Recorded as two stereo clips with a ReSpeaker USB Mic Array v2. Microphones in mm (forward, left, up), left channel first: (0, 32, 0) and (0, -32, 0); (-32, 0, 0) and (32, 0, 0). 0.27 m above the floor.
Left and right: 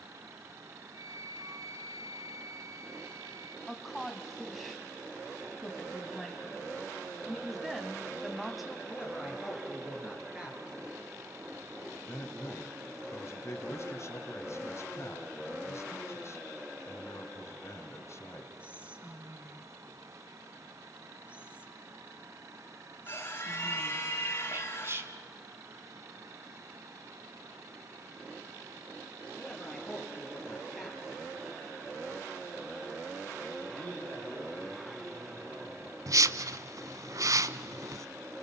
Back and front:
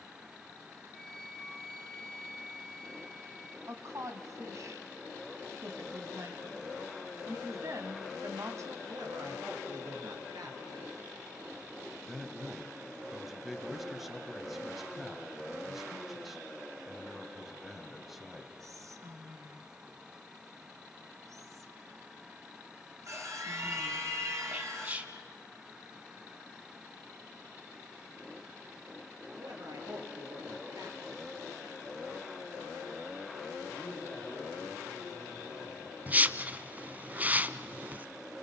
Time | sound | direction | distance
0.9 | a flute | 100° right | 1.9 m
3.7 | a woman speaking | straight ahead | 2 m
8.9 | a man speaking | 15° right | 5 m
12.1 | a man speaking | 85° left | 1.9 m
18.6 | whispering | 20° right | 2 m
23.1 | a scream | 40° left | 4.5 m
24.5 | whispering | 60° right | 2.0 m
29.4 | a man speaking | straight ahead | 5 m
33.7 | a man speaking | 95° right | 6 m
36.1 | a whoosh | 65° right | 0.7 m